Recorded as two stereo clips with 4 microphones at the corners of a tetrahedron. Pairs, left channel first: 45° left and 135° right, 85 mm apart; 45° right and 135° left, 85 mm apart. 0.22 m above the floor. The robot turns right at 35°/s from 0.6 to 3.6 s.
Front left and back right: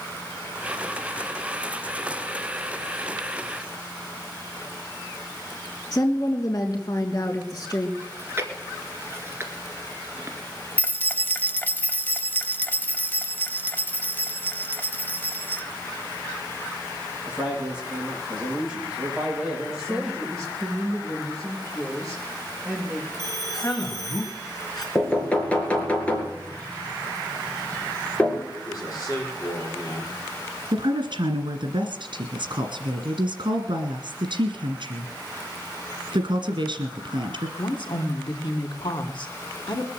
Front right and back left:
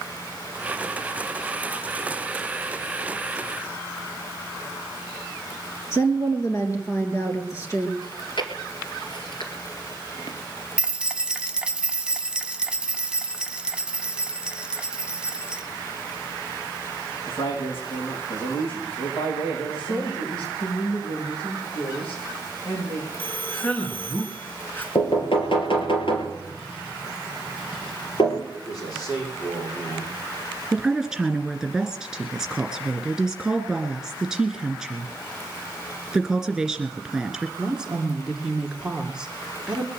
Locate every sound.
5.9 s a woman speaking: 10° left, 3 m
8.0 s chewing: 70° right, 2 m
10.8 s keys jangling: 75° left, 0.7 m
17.3 s a man speaking: 55° right, 8.5 m
19.7 s a woman speaking: 45° right, 8 m
23.2 s a man speaking: 20° left, 2.5 m
24.9 s knocking: 30° right, 3 m
28.5 s a man speaking: 10° right, 7 m
30.7 s a woman speaking: 140° right, 2.0 m
37.6 s a woman speaking: 55° left, 2 m